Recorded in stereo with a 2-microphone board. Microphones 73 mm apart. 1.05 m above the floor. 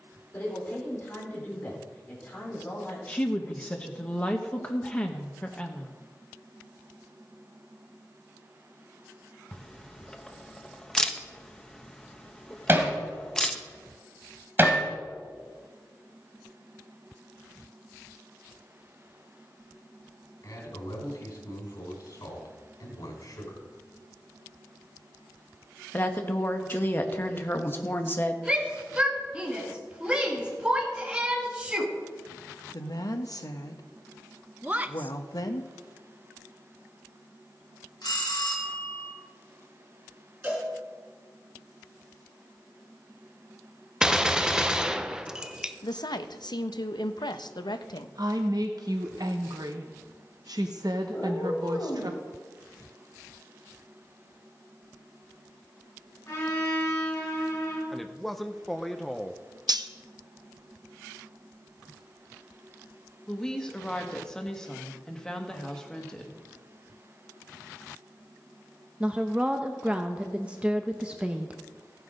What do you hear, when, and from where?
0.3 s a woman speaking: 25° left (ahead or behind), 4 m
3.1 s a woman speaking: 20° left (ahead or behind), 0.9 m
9.5 s a camera shutter: 10° left (ahead or behind), 0.8 m
12.7 s hammering: 30° right (ahead or behind), 2.5 m
14.6 s a piano: 30° left (ahead or behind), 0.8 m
20.4 s a man speaking: 60° left (ahead or behind), 4 m
25.9 s a woman speaking: 30° left (ahead or behind), 1.2 m
28.5 s a shout: 15° right (ahead or behind), 2 m
32.7 s a woman speaking: 60° left (ahead or behind), 1.1 m
34.6 s a woman speaking: 20° right (ahead or behind), 0.7 m
38.0 s a bell: 70° left (ahead or behind), 2 m
40.4 s a cowbell: 20° right (ahead or behind), 6 m
44.0 s a gunshot: 10° right (ahead or behind), 0.6 m
45.8 s a woman speaking: 80° left, 0.7 m
48.2 s a woman speaking: 65° right (ahead or behind), 0.9 m
51.1 s a cat meowing: 25° left (ahead or behind), 2.5 m
56.3 s a trumpet: 45° left (ahead or behind), 6.5 m
57.9 s a man speaking: 5° left (ahead or behind), 0.6 m
59.7 s cutlery clinking: 70° right (ahead or behind), 0.6 m
63.3 s a woman speaking: 10° left (ahead or behind), 1.5 m
69.0 s a woman speaking: 15° right (ahead or behind), 0.7 m